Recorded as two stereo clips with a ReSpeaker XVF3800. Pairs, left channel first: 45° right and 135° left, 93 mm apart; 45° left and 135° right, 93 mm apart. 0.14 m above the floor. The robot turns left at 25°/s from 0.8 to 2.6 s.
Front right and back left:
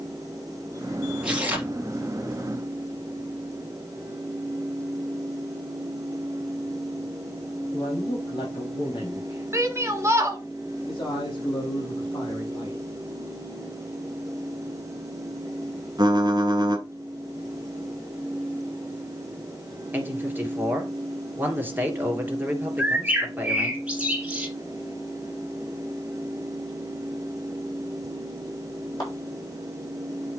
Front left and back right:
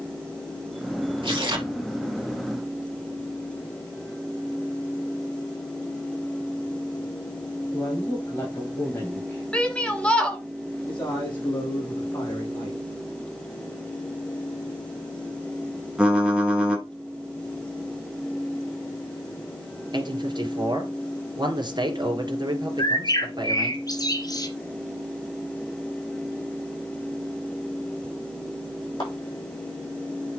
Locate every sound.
1.2 s tearing paper: 150° right, 2.5 m; by 1.8 s 160° right, 2.5 m
7.7 s a woman speaking: 15° right, 4.5 m
9.5 s a shout: 115° left, 1.4 m
10.9 s a man speaking: straight ahead, 5 m
16.0 s typing on a keyboard: 150° left, 1.7 m
19.9 s a man speaking: 160° right, 3 m
22.8 s a bird: 60° left, 2.5 m
29.0 s a clap: 5° left, 6.5 m